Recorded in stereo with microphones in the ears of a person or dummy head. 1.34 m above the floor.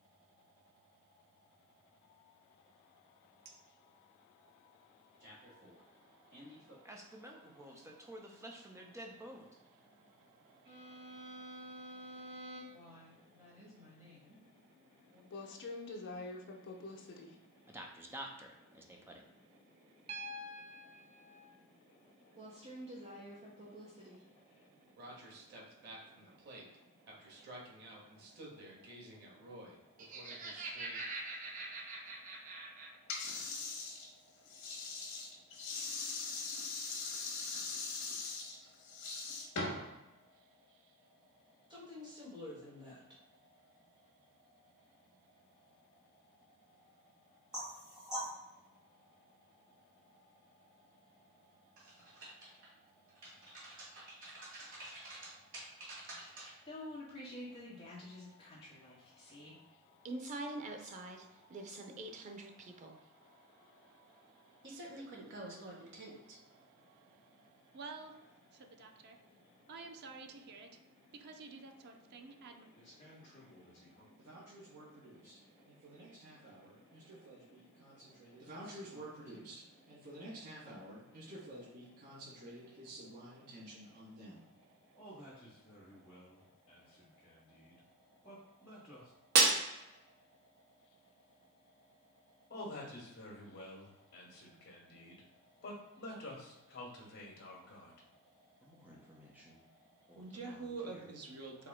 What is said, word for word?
Chapter four. In the book. Ask the mountain wolves that tore the flesh from their dead bones. Why, that is my name. A blustering desire for publicity. A doctor's doctor, as they put it. Blustering desire for publicity. Roger stepped back from the plate after striking out and stood there gazing at Roy with one of his strange... Something simpler than that. Don't appreciate the advantages of country life, you see. Inside and outside live some eight hundred people. He certainly couldn't go as Lord Lieutenant. Well, said the doctor, I am sorry to hear it, because you do that sort of thing, and... His hand trembled as he hung. The vouchers were produced, and for the next half hour, Mister Fledgeby concentrated... The vouchers were produced, and for the next half hour, Mister Fledgeby concentrated his sublime attention on them. All that is very well, answered Candide, but let us... All that is very well, answered Candide, but let us cultivate our garden. For more information... Jehu of Israel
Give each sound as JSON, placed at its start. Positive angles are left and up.
{"t": 3.5, "sound": "a clink", "side_deg": -60, "distance_m": 0.7}
{"t": 5.2, "sound": "a man speaking", "side_deg": -60, "distance_m": 1.8}
{"t": 6.8, "sound": "a man speaking", "side_deg": -15, "distance_m": 0.6}
{"t": 10.7, "sound": "a violin", "side_deg": -30, "distance_m": 2.0}
{"t": 12.7, "sound": "a woman speaking", "side_deg": -15, "distance_m": 1.7}
{"t": 15.3, "sound": "a woman speaking", "side_deg": 60, "distance_m": 0.8}
{"t": 17.7, "sound": "a man speaking", "side_deg": -10, "distance_m": 0.5}
{"t": 20.1, "sound": "a piano", "side_deg": -30, "distance_m": 0.6}
{"t": 22.4, "sound": "a woman speaking", "side_deg": -35, "distance_m": 0.9}
{"t": 25.0, "sound": "a man speaking", "side_deg": -55, "distance_m": 1.5}
{"t": 30.0, "sound": "laughter", "side_deg": -40, "distance_m": 0.7}
{"t": 33.1, "sound": "a running tap", "side_deg": 65, "distance_m": 1.1}
{"t": 39.5, "sound": "a door slam", "side_deg": 75, "distance_m": 1.7}
{"t": 41.7, "sound": "a woman speaking", "side_deg": -25, "distance_m": 1.8}
{"t": 47.5, "sound": "knocking", "side_deg": -5, "distance_m": 1.9}
{"t": 51.8, "sound": "typing on a keyboard", "side_deg": -65, "distance_m": 1.5}
{"t": 56.7, "sound": "a woman speaking", "side_deg": 25, "distance_m": 1.6}
{"t": 60.0, "sound": "a woman speaking", "side_deg": -35, "distance_m": 0.7}
{"t": 64.6, "sound": "a woman speaking", "side_deg": -60, "distance_m": 1.3}
{"t": 67.7, "sound": "a woman speaking", "side_deg": -50, "distance_m": 0.7}
{"t": 72.8, "sound": "a man speaking", "side_deg": 30, "distance_m": 1.9}
{"t": 74.2, "sound": "a man speaking", "side_deg": -65, "distance_m": 1.2}
{"t": 78.4, "sound": "a man speaking", "side_deg": -45, "distance_m": 1.8}
{"t": 85.0, "sound": "a man speaking", "side_deg": 20, "distance_m": 2.0}
{"t": 89.3, "sound": "breaking glass", "side_deg": -60, "distance_m": 0.9}
{"t": 92.5, "sound": "a man speaking", "side_deg": 50, "distance_m": 1.6}
{"t": 98.6, "sound": "a man speaking", "side_deg": -10, "distance_m": 0.9}
{"t": 100.2, "sound": "a woman speaking", "side_deg": -75, "distance_m": 1.0}